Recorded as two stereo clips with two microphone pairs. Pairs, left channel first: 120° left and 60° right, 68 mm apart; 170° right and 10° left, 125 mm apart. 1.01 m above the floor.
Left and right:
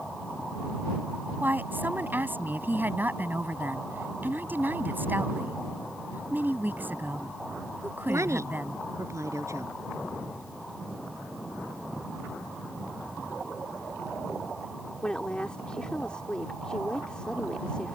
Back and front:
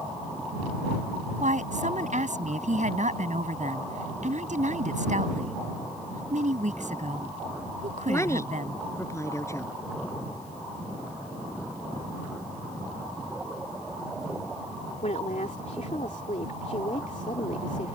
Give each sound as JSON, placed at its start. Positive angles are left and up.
{"t": 1.4, "sound": "a woman speaking", "azimuth_deg": 0}
{"t": 8.1, "sound": "a woman speaking", "azimuth_deg": -100}
{"t": 15.0, "sound": "a woman speaking", "azimuth_deg": -165}